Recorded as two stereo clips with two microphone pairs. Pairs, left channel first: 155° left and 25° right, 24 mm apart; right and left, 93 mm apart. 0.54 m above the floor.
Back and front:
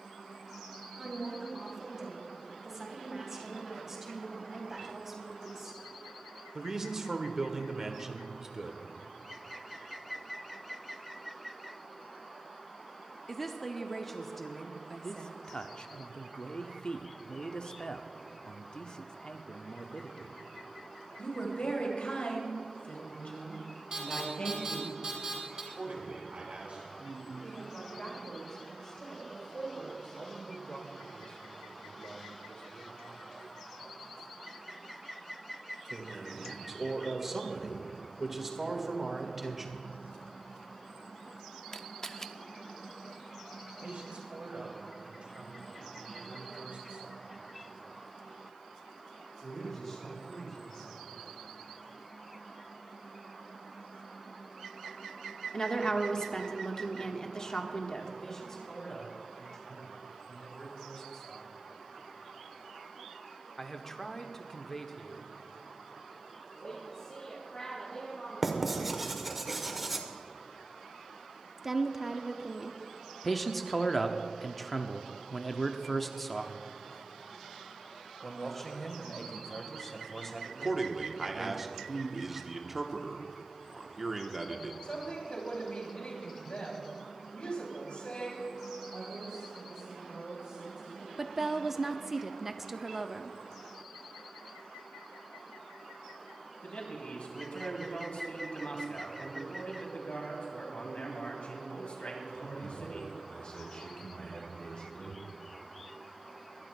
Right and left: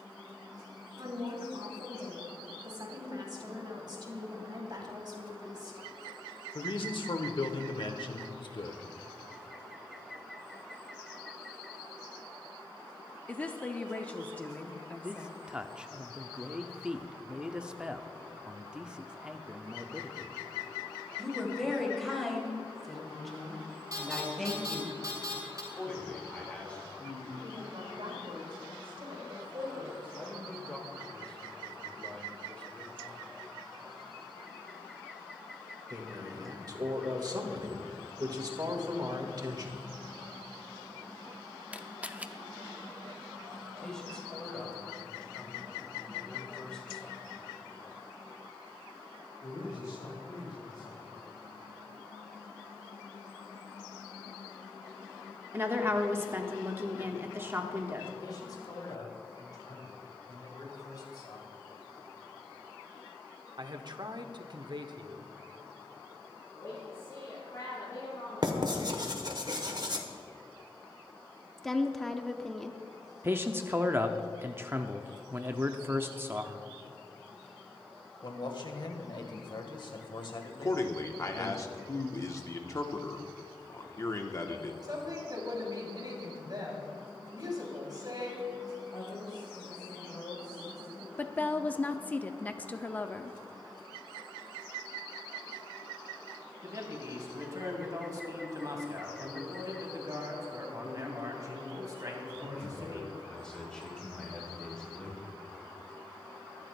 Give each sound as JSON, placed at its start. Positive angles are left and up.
{"t": 1.0, "sound": "a woman speaking", "azimuth_deg": 50, "distance_m": 2.5}
{"t": 6.5, "sound": "a man speaking", "azimuth_deg": -80, "distance_m": 1.3}
{"t": 13.3, "sound": "a woman speaking", "azimuth_deg": -130, "distance_m": 0.8}
{"t": 15.0, "sound": "a man speaking", "azimuth_deg": 165, "distance_m": 0.7}
{"t": 21.2, "sound": "a woman speaking", "azimuth_deg": 180, "distance_m": 3.0}
{"t": 23.9, "sound": "an alarm", "azimuth_deg": 35, "distance_m": 4.5}
{"t": 25.7, "sound": "a man speaking", "azimuth_deg": -15, "distance_m": 5.0}
{"t": 27.4, "sound": "a woman speaking", "azimuth_deg": 100, "distance_m": 4.5}
{"t": 30.1, "sound": "a man speaking", "azimuth_deg": -165, "distance_m": 2.0}
{"t": 35.9, "sound": "a man speaking", "azimuth_deg": 55, "distance_m": 1.9}
{"t": 41.7, "sound": "a camera shutter", "azimuth_deg": 135, "distance_m": 0.6}
{"t": 43.8, "sound": "a man speaking", "azimuth_deg": -10, "distance_m": 3.0}
{"t": 49.4, "sound": "a man speaking", "azimuth_deg": -135, "distance_m": 4.0}
{"t": 55.5, "sound": "a woman speaking", "azimuth_deg": 130, "distance_m": 1.4}
{"t": 58.2, "sound": "a man speaking", "azimuth_deg": -130, "distance_m": 4.0}
{"t": 63.6, "sound": "a man speaking", "azimuth_deg": 90, "distance_m": 1.0}
{"t": 66.5, "sound": "a woman speaking", "azimuth_deg": -145, "distance_m": 5.0}
{"t": 68.4, "sound": "writing", "azimuth_deg": 60, "distance_m": 1.4}
{"t": 71.6, "sound": "a woman speaking", "azimuth_deg": -10, "distance_m": 0.7}
{"t": 73.2, "sound": "a man speaking", "azimuth_deg": 75, "distance_m": 0.7}
{"t": 78.2, "sound": "a man speaking", "azimuth_deg": -120, "distance_m": 1.9}
{"t": 80.6, "sound": "a man speaking", "azimuth_deg": -80, "distance_m": 1.2}
{"t": 84.8, "sound": "a woman speaking", "azimuth_deg": 130, "distance_m": 3.5}
{"t": 88.9, "sound": "a woman speaking", "azimuth_deg": -50, "distance_m": 3.0}
{"t": 91.2, "sound": "a woman speaking", "azimuth_deg": -55, "distance_m": 0.6}
{"t": 96.6, "sound": "a man speaking", "azimuth_deg": 140, "distance_m": 3.0}
{"t": 102.3, "sound": "a man speaking", "azimuth_deg": -170, "distance_m": 2.5}